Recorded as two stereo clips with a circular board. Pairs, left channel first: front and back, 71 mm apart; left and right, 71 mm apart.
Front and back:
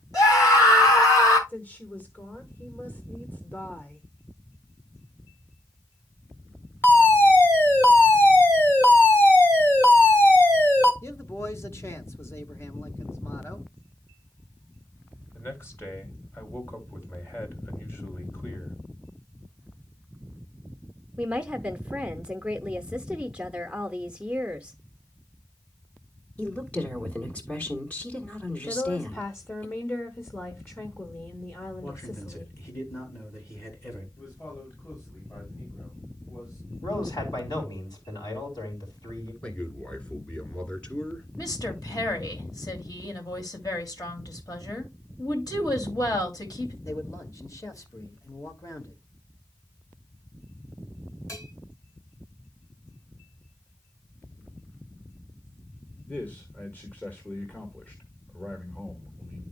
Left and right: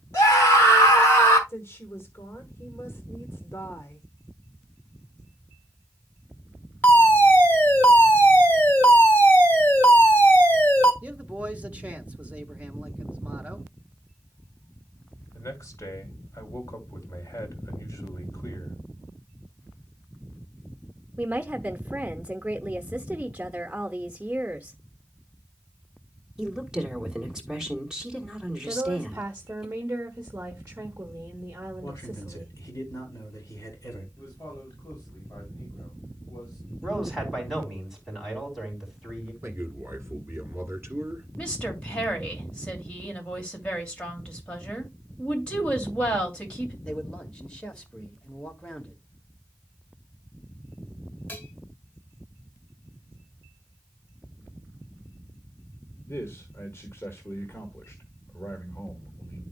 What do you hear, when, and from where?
0.1 s a scream: 40° left, 4.5 m; by 1.4 s 35° left, 5 m
1.5 s a woman speaking: 55° left, 1.2 m
6.8 s a fire alarm: 40° left, 2 m
11.0 s a man speaking: 25° right, 0.9 m
15.3 s a man speaking: 50° left, 2.5 m
21.2 s a woman speaking: 120° right, 0.8 m
26.4 s a woman speaking: 25° right, 1.4 m
28.7 s a woman speaking: 45° right, 1.0 m
31.8 s a man speaking: 45° left, 4 m
34.2 s a man speaking: 45° left, 6.5 m
36.8 s a man speaking: straight ahead, 3.5 m
39.4 s a man speaking: 60° right, 1.7 m
41.4 s a woman speaking: 20° left, 2.5 m
46.9 s a man speaking: 20° left, 1.6 m
51.3 s a bell: 30° left, 1.6 m
56.1 s a man speaking: 55° left, 1.5 m